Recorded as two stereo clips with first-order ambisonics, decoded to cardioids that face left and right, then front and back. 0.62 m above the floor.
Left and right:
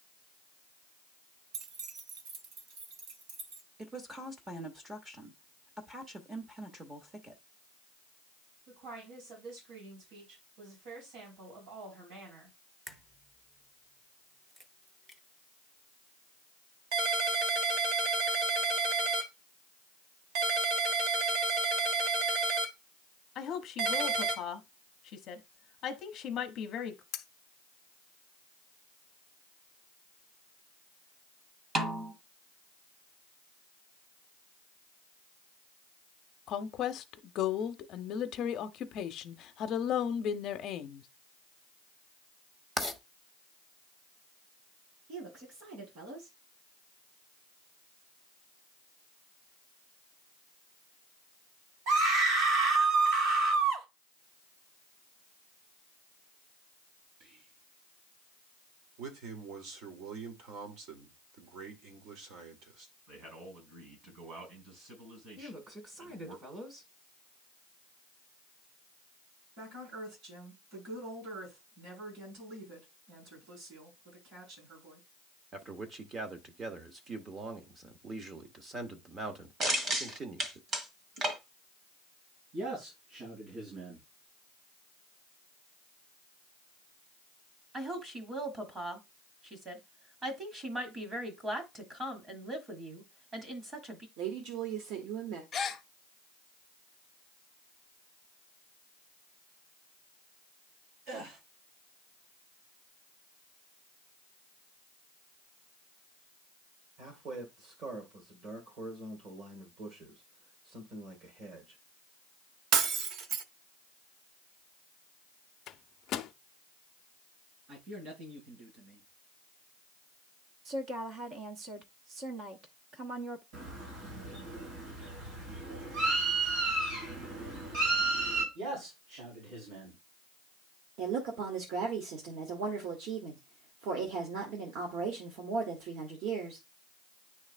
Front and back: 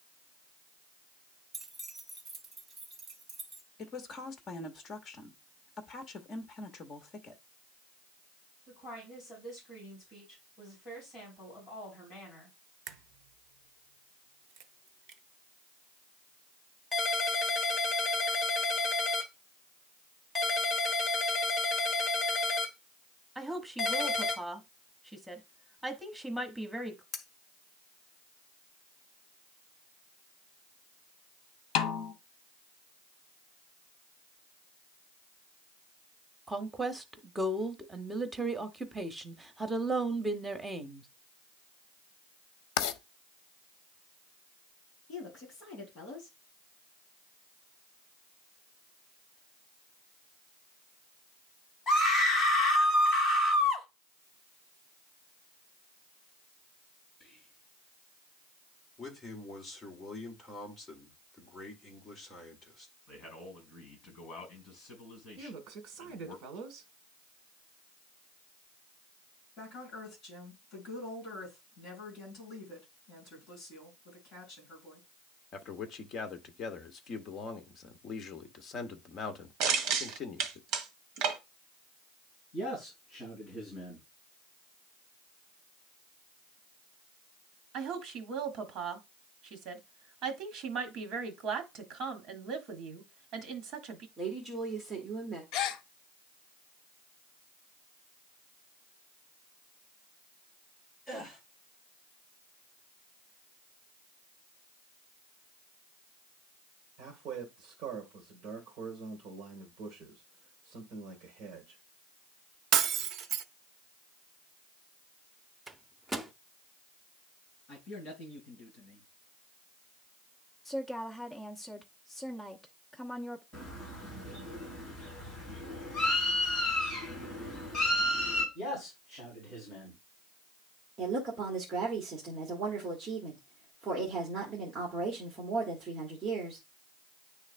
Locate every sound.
1.5 s keys jangling: 110° right, 0.7 m
3.8 s a woman speaking: 30° right, 1.0 m
8.7 s a woman speaking: 70° right, 5 m
12.9 s a crack: 160° right, 0.7 m
16.9 s a ringtone: 80° right, 1.6 m
23.4 s a woman speaking: 90° left, 1.0 m
27.1 s cutlery clinking: 60° left, 0.7 m
31.8 s a snare drum: 30° right, 1.3 m
36.5 s a woman speaking: 105° left, 0.7 m
42.8 s writing: 5° right, 0.7 m
45.1 s a woman speaking: 45° right, 7 m
51.9 s a scream: 60° right, 1.5 m
57.2 s whispering: 70° right, 5.5 m
59.0 s a man speaking: 80° right, 1.8 m
63.1 s a man speaking: 45° right, 4 m
65.4 s a woman speaking: 150° right, 1.8 m
69.6 s a woman speaking: 55° right, 6.5 m
75.5 s a man speaking: 35° right, 0.9 m
79.6 s crushing: 150° right, 1.5 m
82.5 s a man speaking: 55° right, 5 m
87.7 s a woman speaking: 150° right, 1.5 m
94.2 s a woman speaking: 110° right, 1.3 m
95.5 s a gasp: 25° left, 0.5 m
101.1 s a gasp: 85° right, 2 m
107.0 s a man speaking: 135° right, 1.7 m
112.7 s breaking glass: 130° right, 0.6 m
115.7 s a microwave: 105° left, 0.5 m
117.7 s a man speaking: 45° right, 6 m
120.7 s a woman speaking: 85° right, 0.9 m
123.5 s a bird: 70° right, 4.5 m
128.6 s a man speaking: 65° right, 4.5 m
131.0 s a woman speaking: 115° right, 1.4 m